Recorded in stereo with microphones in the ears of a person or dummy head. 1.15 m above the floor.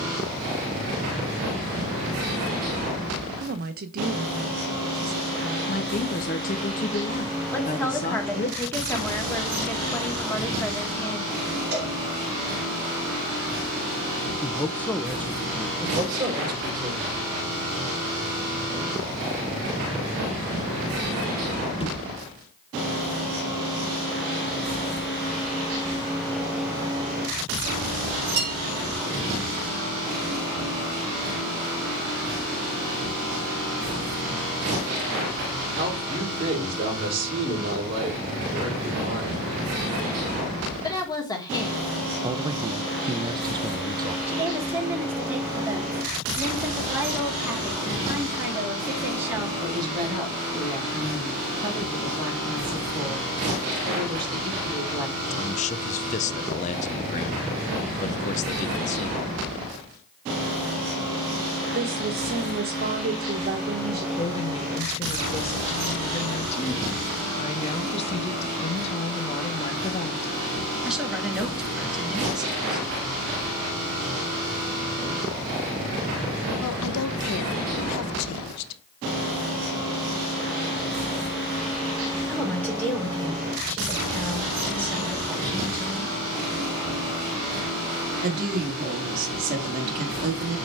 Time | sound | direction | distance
3.4 | a woman speaking | 50° right (ahead or behind) | 0.8 m
5.7 | a woman speaking | 35° left (ahead or behind) | 0.8 m
7.5 | a woman speaking | 10° left (ahead or behind) | 1.5 m
11.7 | a cowbell | 15° right (ahead or behind) | 5 m
14.4 | a man speaking | 5° left (ahead or behind) | 0.7 m
15.8 | a man speaking | 25° right (ahead or behind) | 4 m
21.8 | a thud | 25° left (ahead or behind) | 2 m
28.4 | a bell | 30° right (ahead or behind) | 4.5 m
35.8 | a man speaking | 35° right (ahead or behind) | 4.5 m
40.8 | a woman speaking | 15° left (ahead or behind) | 1.8 m
42.2 | a man speaking | 25° right (ahead or behind) | 0.5 m
44.3 | a woman speaking | 15° right (ahead or behind) | 2.5 m
49.6 | a woman speaking | 30° right (ahead or behind) | 4.5 m
55.3 | a man speaking | 35° left (ahead or behind) | 0.5 m
61.7 | a woman speaking | 50° right (ahead or behind) | 1.0 m
64.2 | a woman speaking | 30° left (ahead or behind) | 1.1 m
70.8 | a man speaking | 10° right (ahead or behind) | 1.9 m
76.6 | a woman speaking | 85° left | 0.7 m
82.3 | a woman speaking | 5° left (ahead or behind) | 3.5 m
88.2 | a woman speaking | 50° right (ahead or behind) | 1.7 m